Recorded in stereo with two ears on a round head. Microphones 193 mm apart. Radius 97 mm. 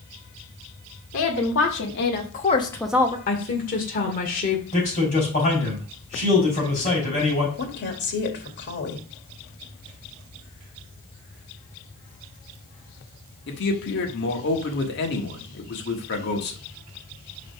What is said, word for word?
They had been watching, and of course 'twas all... I think just how my shape... Dick stood just behind him, shielded from the sight of anyone... One can't see it for Collie. If he appeared more open with anyone, it was with Fragoso.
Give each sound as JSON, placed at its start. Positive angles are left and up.
{"t": 1.1, "sound": "a woman speaking", "side_deg": 65, "distance_m": 2.0}
{"t": 3.3, "sound": "a woman speaking", "side_deg": 40, "distance_m": 1.8}
{"t": 4.7, "sound": "a man speaking", "side_deg": 35, "distance_m": 4.0}
{"t": 7.6, "sound": "a woman speaking", "side_deg": 50, "distance_m": 1.6}
{"t": 13.5, "sound": "a man speaking", "side_deg": 50, "distance_m": 1.4}